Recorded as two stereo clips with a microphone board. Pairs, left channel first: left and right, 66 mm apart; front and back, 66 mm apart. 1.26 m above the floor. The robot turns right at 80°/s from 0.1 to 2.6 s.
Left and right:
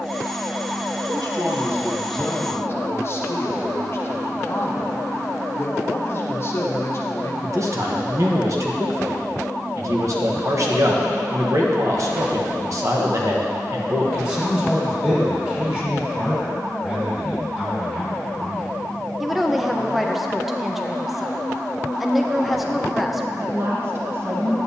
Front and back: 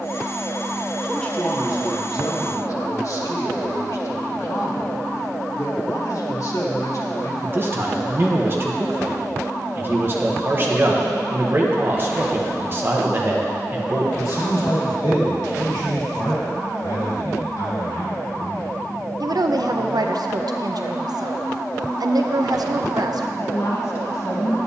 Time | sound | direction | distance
1.0 | a man speaking | 90° right | 1.1 m
7.4 | a man speaking | 125° right | 1.1 m
14.1 | a man speaking | 20° right | 3 m
19.2 | a woman speaking | straight behind | 0.6 m
23.4 | a woman speaking | 40° right | 1.0 m